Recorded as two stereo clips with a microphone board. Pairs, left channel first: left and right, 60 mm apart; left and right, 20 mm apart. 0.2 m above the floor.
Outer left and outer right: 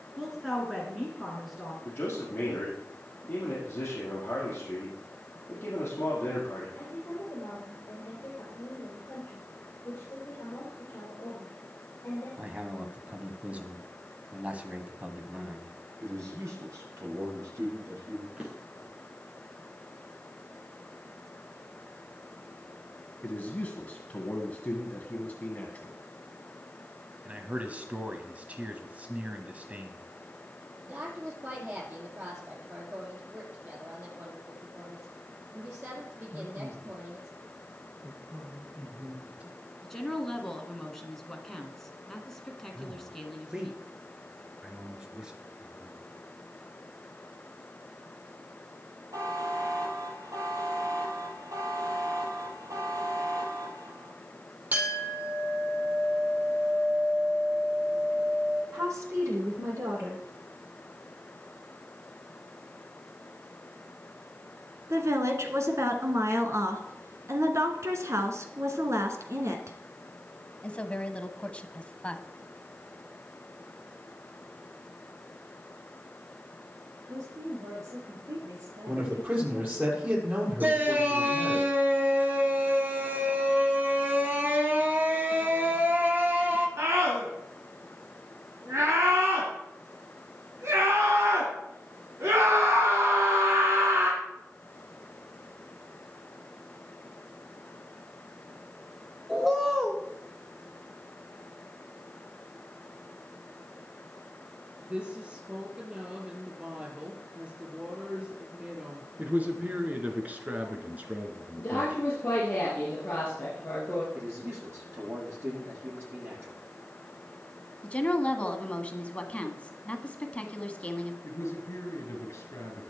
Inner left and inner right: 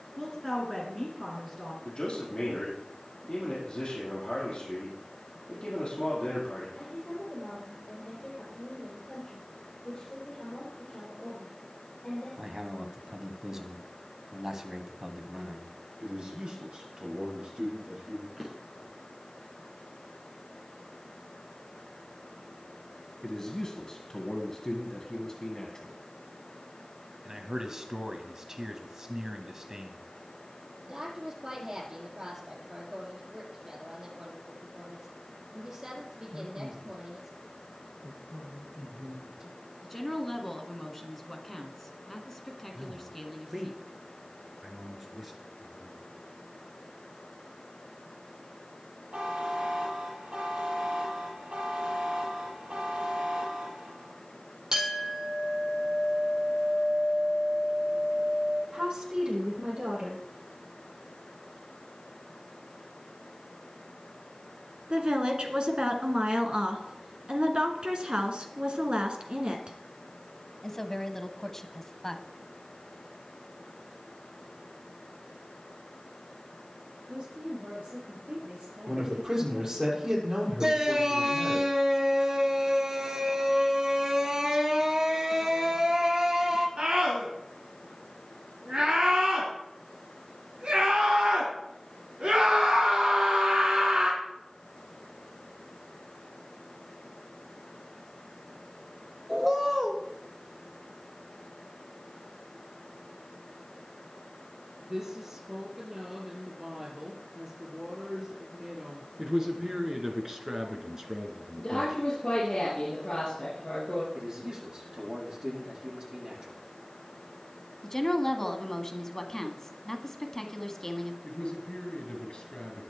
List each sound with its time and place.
0.2 s a woman speaking: centre (ahead or behind), 2.5 m
1.9 s a man speaking: 35° left (ahead or behind), 6 m
6.8 s a woman speaking: 45° left (ahead or behind), 5.5 m
12.4 s a man speaking: 25° right (ahead or behind), 1.6 m
16.0 s a man speaking: 60° right (ahead or behind), 5.5 m
18.4 s a drawer: 15° right (ahead or behind), 4.5 m
23.2 s a man speaking: 25° left (ahead or behind), 1.7 m
27.2 s a man speaking: 25° right (ahead or behind), 1.1 m
30.8 s a woman speaking: 40° right (ahead or behind), 6 m
36.3 s a man speaking: 30° right (ahead or behind), 8 m
39.8 s a woman speaking: 5° left (ahead or behind), 2 m
42.7 s a man speaking: 10° right (ahead or behind), 3 m
49.1 s a buzzer: 80° right, 3 m
54.7 s a clink: 30° right (ahead or behind), 4.5 m
58.7 s a woman speaking: 60° right (ahead or behind), 8.5 m
64.9 s a woman speaking: 55° right (ahead or behind), 2 m
70.6 s a woman speaking: 20° left (ahead or behind), 1.0 m
77.1 s a woman speaking: 75° right (ahead or behind), 5 m
78.9 s a man speaking: 40° right (ahead or behind), 6.5 m
80.6 s a shout: 30° right (ahead or behind), 3 m
86.8 s a scream: 55° right (ahead or behind), 3 m
99.3 s a bird: 5° right (ahead or behind), 2.5 m
104.8 s a woman speaking: 20° right (ahead or behind), 5.5 m
109.2 s a man speaking: 25° right (ahead or behind), 2.5 m
111.6 s a woman speaking: 25° left (ahead or behind), 6 m
114.1 s a man speaking: 50° right (ahead or behind), 8 m
117.8 s a woman speaking: 20° left (ahead or behind), 1.5 m
121.2 s a man speaking: 50° left (ahead or behind), 4 m